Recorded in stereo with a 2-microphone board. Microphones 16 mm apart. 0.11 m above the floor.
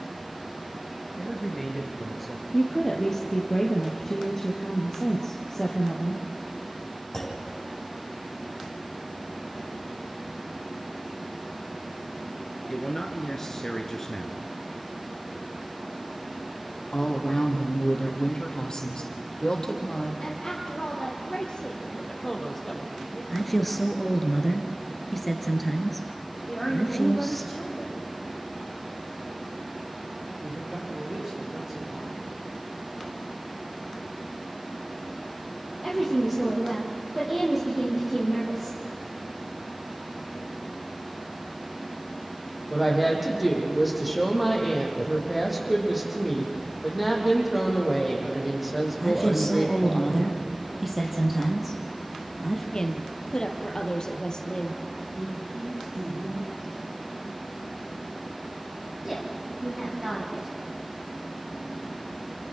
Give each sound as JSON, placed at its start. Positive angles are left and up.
{"t": 1.2, "sound": "a man speaking", "side_deg": -5, "distance_m": 2.0}
{"t": 2.5, "sound": "a woman speaking", "side_deg": 25, "distance_m": 2.0}
{"t": 7.1, "sound": "a clunk", "side_deg": 10, "distance_m": 3.5}
{"t": 12.7, "sound": "a man speaking", "side_deg": 20, "distance_m": 1.5}
{"t": 16.9, "sound": "a woman speaking", "side_deg": 45, "distance_m": 3.0}
{"t": 20.2, "sound": "a woman speaking", "side_deg": 60, "distance_m": 4.0}
{"t": 21.9, "sound": "a man speaking", "side_deg": 15, "distance_m": 4.0}
{"t": 23.3, "sound": "a woman speaking", "side_deg": 0, "distance_m": 1.6}
{"t": 26.5, "sound": "a woman speaking", "side_deg": -5, "distance_m": 5.0}
{"t": 30.4, "sound": "a man speaking", "side_deg": -35, "distance_m": 7.5}
{"t": 35.8, "sound": "a woman speaking", "side_deg": -5, "distance_m": 4.0}
{"t": 42.7, "sound": "a woman speaking", "side_deg": 0, "distance_m": 4.0}
{"t": 49.0, "sound": "a woman speaking", "side_deg": -5, "distance_m": 2.5}
{"t": 52.7, "sound": "a woman speaking", "side_deg": 45, "distance_m": 2.5}
{"t": 55.1, "sound": "a woman speaking", "side_deg": -50, "distance_m": 9.0}
{"t": 59.0, "sound": "a woman speaking", "side_deg": -35, "distance_m": 6.5}